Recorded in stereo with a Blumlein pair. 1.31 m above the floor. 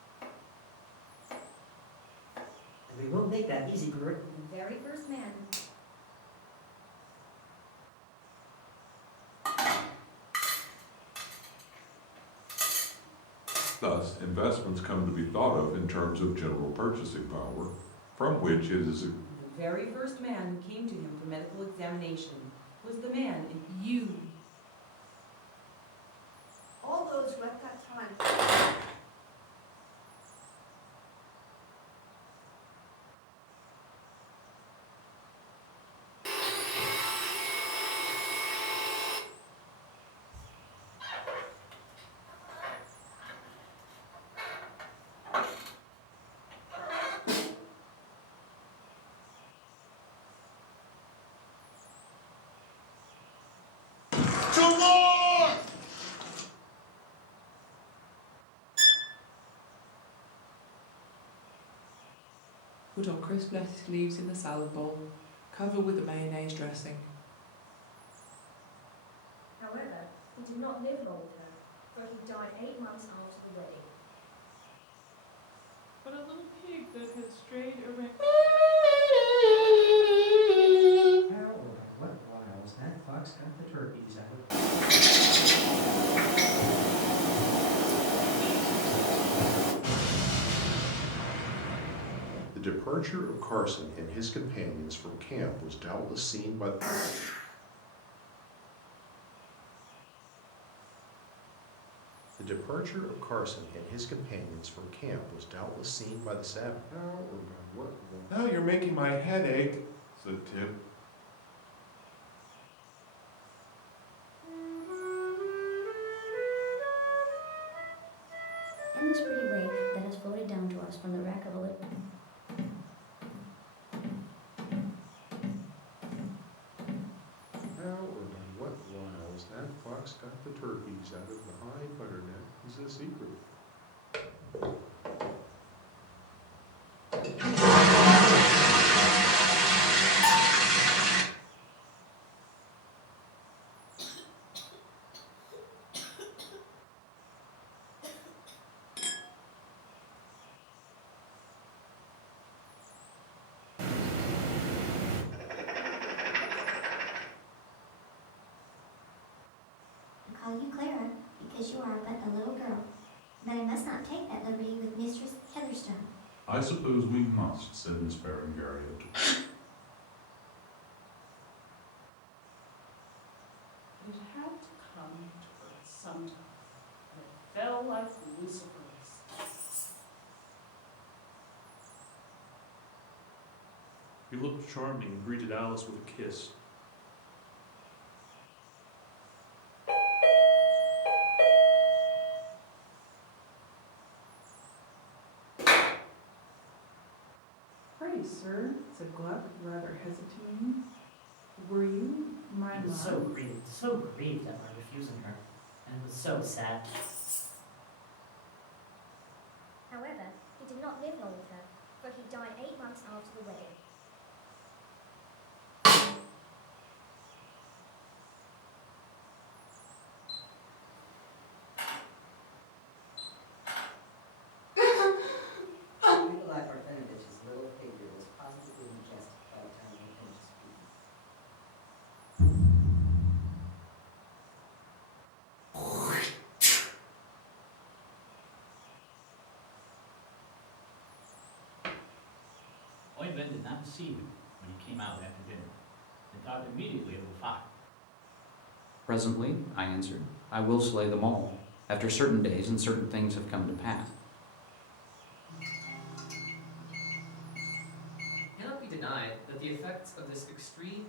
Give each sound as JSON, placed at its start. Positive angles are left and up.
{"t": 0.2, "sound": "chopping", "azimuth_deg": 30, "distance_m": 0.9}
{"t": 2.9, "sound": "a man speaking", "azimuth_deg": 25, "distance_m": 1.2}
{"t": 4.2, "sound": "a woman speaking", "azimuth_deg": 45, "distance_m": 1.0}
{"t": 5.5, "sound": "a finger snap", "azimuth_deg": -10, "distance_m": 1.4}
{"t": 9.4, "sound": "dishes clattering", "azimuth_deg": 5, "distance_m": 0.7}
{"t": 13.8, "sound": "a man speaking", "azimuth_deg": 30, "distance_m": 0.8}
{"t": 19.2, "sound": "a woman speaking", "azimuth_deg": -5, "distance_m": 1.2}
{"t": 23.7, "sound": "a woman speaking", "azimuth_deg": -25, "distance_m": 0.9}
{"t": 26.8, "sound": "a woman speaking", "azimuth_deg": 55, "distance_m": 1.4}
{"t": 28.2, "sound": "a rattle", "azimuth_deg": -25, "distance_m": 0.7}
{"t": 36.2, "sound": "a blender", "azimuth_deg": -5, "distance_m": 0.6}
{"t": 40.3, "sound": "a squeak", "azimuth_deg": -5, "distance_m": 1.3}
{"t": 47.3, "sound": "a snare drum", "azimuth_deg": 60, "distance_m": 1.4}
{"t": 54.1, "sound": "a shout", "azimuth_deg": 45, "distance_m": 0.5}
{"t": 58.8, "sound": "a violin", "azimuth_deg": -40, "distance_m": 0.7}
{"t": 63.0, "sound": "a woman speaking", "azimuth_deg": 35, "distance_m": 0.7}
{"t": 69.6, "sound": "a man speaking", "azimuth_deg": 65, "distance_m": 0.7}
{"t": 76.0, "sound": "a woman speaking", "azimuth_deg": 30, "distance_m": 0.9}
{"t": 78.2, "sound": "singing", "azimuth_deg": 5, "distance_m": 0.7}
{"t": 81.3, "sound": "a man speaking", "azimuth_deg": 55, "distance_m": 1.7}
{"t": 84.5, "sound": "a bird", "azimuth_deg": 5, "distance_m": 1.4}
{"t": 89.8, "sound": "an explosion", "azimuth_deg": 45, "distance_m": 0.9}
{"t": 92.5, "sound": "a man speaking", "azimuth_deg": 5, "distance_m": 0.8}
{"t": 96.8, "sound": "a gunshot", "azimuth_deg": 20, "distance_m": 0.7}
{"t": 102.4, "sound": "a man speaking", "azimuth_deg": -35, "distance_m": 0.5}
{"t": 106.9, "sound": "a man speaking", "azimuth_deg": 0, "distance_m": 0.8}
{"t": 108.3, "sound": "a man speaking", "azimuth_deg": 50, "distance_m": 0.5}
{"t": 114.4, "sound": "a flute", "azimuth_deg": -25, "distance_m": 1.0}
{"t": 118.9, "sound": "a woman speaking", "azimuth_deg": -20, "distance_m": 0.7}
{"t": 121.8, "sound": "a rattle", "azimuth_deg": 25, "distance_m": 0.7}
{"t": 127.8, "sound": "a man speaking", "azimuth_deg": -10, "distance_m": 0.7}
{"t": 134.1, "sound": "a toilet flushing", "azimuth_deg": -5, "distance_m": 0.7}
{"t": 140.2, "sound": "a bell", "azimuth_deg": 20, "distance_m": 1.0}
{"t": 144.0, "sound": "a cough", "azimuth_deg": 45, "distance_m": 0.6}
{"t": 149.0, "sound": "a clink", "azimuth_deg": 35, "distance_m": 0.7}
{"t": 153.8, "sound": "a hiss", "azimuth_deg": -45, "distance_m": 0.6}
{"t": 155.3, "sound": "writing", "azimuth_deg": -35, "distance_m": 0.7}
{"t": 160.3, "sound": "a woman speaking", "azimuth_deg": 20, "distance_m": 1.3}
{"t": 166.5, "sound": "a man speaking", "azimuth_deg": 30, "distance_m": 1.3}
{"t": 169.1, "sound": "a gasp", "azimuth_deg": 35, "distance_m": 0.5}
{"t": 174.0, "sound": "a woman speaking", "azimuth_deg": 60, "distance_m": 1.2}
{"t": 179.3, "sound": "keys jangling", "azimuth_deg": 50, "distance_m": 1.2}
{"t": 184.3, "sound": "a man speaking", "azimuth_deg": 25, "distance_m": 0.6}
{"t": 189.9, "sound": "a chime", "azimuth_deg": 55, "distance_m": 0.9}
{"t": 195.6, "sound": "a clap", "azimuth_deg": 30, "distance_m": 0.9}
{"t": 198.0, "sound": "a woman speaking", "azimuth_deg": 0, "distance_m": 1.0}
{"t": 202.7, "sound": "a man speaking", "azimuth_deg": 60, "distance_m": 1.5}
{"t": 206.8, "sound": "keys jangling", "azimuth_deg": 40, "distance_m": 1.0}
{"t": 209.9, "sound": "a man speaking", "azimuth_deg": -20, "distance_m": 0.8}
{"t": 215.8, "sound": "a snare drum", "azimuth_deg": -20, "distance_m": 0.7}
{"t": 220.3, "sound": "a camera shutter", "azimuth_deg": 60, "distance_m": 1.6}
{"t": 224.8, "sound": "a gasp", "azimuth_deg": 65, "distance_m": 0.6}
{"t": 226.2, "sound": "a man speaking", "azimuth_deg": 50, "distance_m": 1.7}
{"t": 232.4, "sound": "a thud", "azimuth_deg": 50, "distance_m": 1.8}
{"t": 235.7, "sound": "throat clearing", "azimuth_deg": 50, "distance_m": 1.0}
{"t": 241.8, "sound": "a cupboard door", "azimuth_deg": -30, "distance_m": 0.7}
{"t": 243.2, "sound": "a man speaking", "azimuth_deg": -5, "distance_m": 1.2}
{"t": 249.1, "sound": "a man speaking", "azimuth_deg": 40, "distance_m": 0.5}
{"t": 255.5, "sound": "a microwave", "azimuth_deg": 30, "distance_m": 1.4}
{"t": 258.6, "sound": "a man speaking", "azimuth_deg": 60, "distance_m": 1.0}